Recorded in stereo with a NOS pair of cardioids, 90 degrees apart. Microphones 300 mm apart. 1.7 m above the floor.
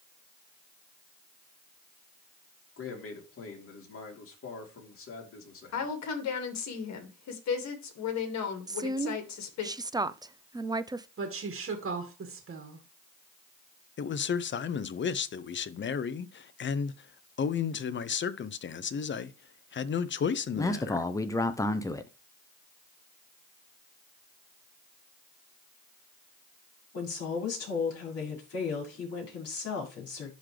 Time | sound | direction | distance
2.8 | a man speaking | 45° left | 3 m
5.7 | a woman speaking | 65° left | 2.5 m
8.7 | a woman speaking | 15° right | 0.6 m
11.2 | a woman speaking | 45° right | 2.0 m
14.0 | a man speaking | 40° left | 0.8 m
20.6 | a man speaking | 10° left | 0.7 m
26.9 | a woman speaking | 50° left | 5.5 m